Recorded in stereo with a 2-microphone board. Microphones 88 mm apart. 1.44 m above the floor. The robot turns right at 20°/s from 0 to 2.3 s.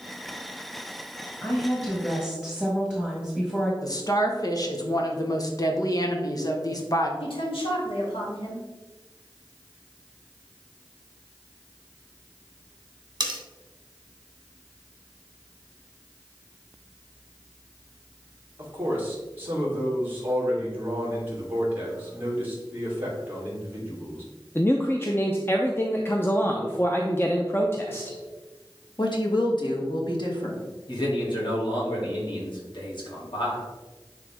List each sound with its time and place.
1.4 s a woman speaking: 35° left (ahead or behind), 1.6 m; by 3.7 s 20° left (ahead or behind), 1.6 m
3.8 s a woman speaking: 45° left (ahead or behind), 1.1 m
7.2 s a woman speaking: 85° left, 2.5 m
13.2 s cutlery clinking: 50° right (ahead or behind), 1.4 m
18.6 s a man speaking: 20° right (ahead or behind), 2 m
24.6 s a man speaking: 25° left (ahead or behind), 0.6 m
29.0 s a woman speaking: 60° left (ahead or behind), 1.5 m
30.9 s a man speaking: 60° left (ahead or behind), 2.5 m